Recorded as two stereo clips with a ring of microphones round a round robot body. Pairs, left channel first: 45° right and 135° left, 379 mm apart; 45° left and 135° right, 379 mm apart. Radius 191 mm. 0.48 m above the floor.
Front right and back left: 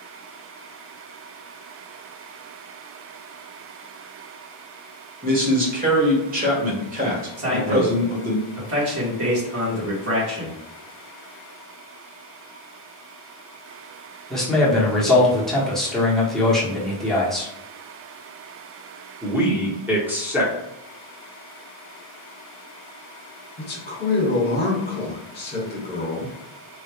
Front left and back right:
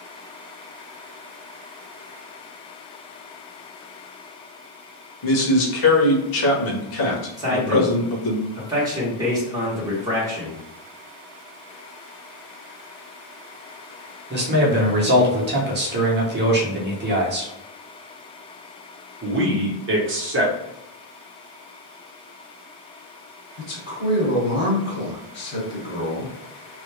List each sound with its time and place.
5.2 s a man speaking: 70° left, 1.6 m
7.4 s a man speaking: 150° left, 1.3 m
14.3 s a man speaking: 135° right, 1.0 m
19.2 s a man speaking: 145° right, 1.1 m
23.6 s a man speaking: 15° left, 1.6 m